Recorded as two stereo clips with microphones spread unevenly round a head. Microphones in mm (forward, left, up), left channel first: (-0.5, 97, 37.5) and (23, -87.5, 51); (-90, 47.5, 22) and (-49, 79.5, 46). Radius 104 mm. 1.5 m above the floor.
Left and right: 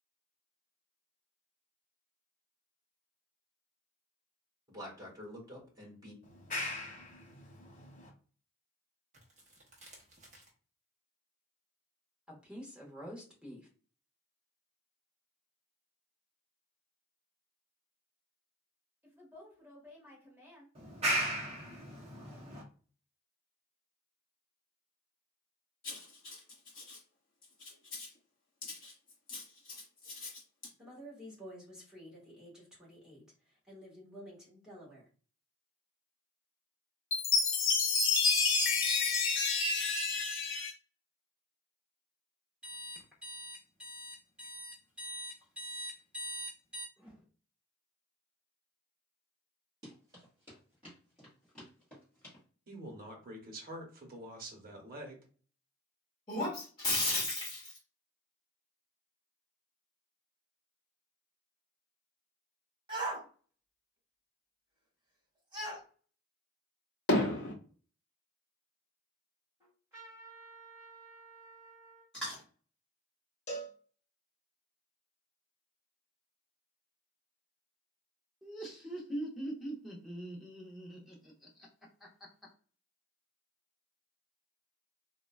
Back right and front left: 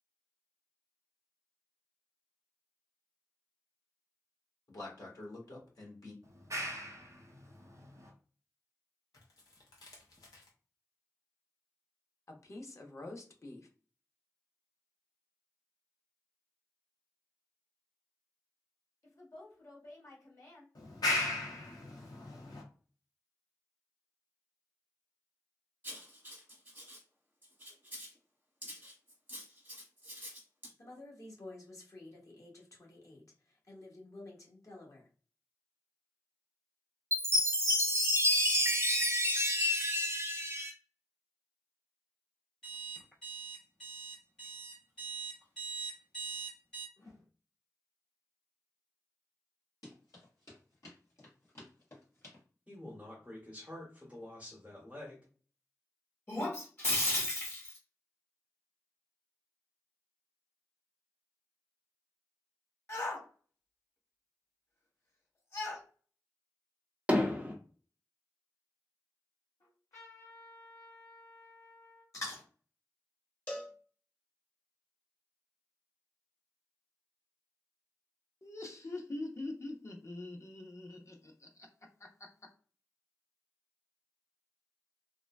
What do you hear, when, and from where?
4.7 s a man speaking: 155° right, 1.6 m
6.2 s a clap: 45° left, 0.8 m
9.1 s tearing paper: 120° right, 0.6 m
12.3 s a woman speaking: 170° right, 0.8 m
19.0 s a woman speaking: 165° right, 1.3 m
20.8 s a clap: 140° right, 0.8 m
25.8 s writing: 60° left, 1.3 m
30.8 s a woman speaking: 170° right, 1.4 m
37.1 s a chime: 85° left, 0.8 m
42.6 s an alarm clock: 20° right, 0.8 m
47.0 s a whoosh: 165° right, 1.7 m
49.8 s running footsteps: 135° right, 1.9 m; by 52.4 s 175° left, 2.5 m
52.7 s a man speaking: 40° right, 0.8 m
56.3 s breaking glass: 160° left, 1.6 m
62.9 s a shout: 150° right, 1.5 m
67.1 s hammering: 80° left, 0.6 m
69.6 s a trumpet: 145° right, 1.5 m
72.1 s chewing: 175° right, 1.5 m
73.5 s a cowbell: 155° left, 1.0 m
78.4 s laughter: 175° right, 0.7 m